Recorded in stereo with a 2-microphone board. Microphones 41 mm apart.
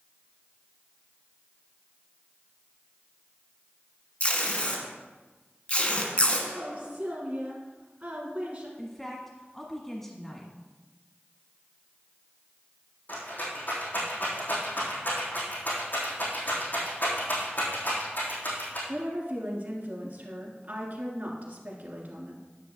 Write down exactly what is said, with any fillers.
Oh, Sylvia, I wish. In fact, I'll begin tonight. Whatever feelings influenced her, I care not to speculate on them.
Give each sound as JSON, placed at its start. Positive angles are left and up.
{"t": 4.2, "sound": "tape being pulled", "side_deg": 30, "distance_m": 1.5}
{"t": 6.5, "sound": "a woman speaking", "side_deg": -30, "distance_m": 2.0}
{"t": 8.8, "sound": "a woman speaking", "side_deg": 5, "distance_m": 1.3}
{"t": 13.1, "sound": "a rattle", "side_deg": 50, "distance_m": 3.5}
{"t": 18.9, "sound": "a woman speaking", "side_deg": -50, "distance_m": 1.8}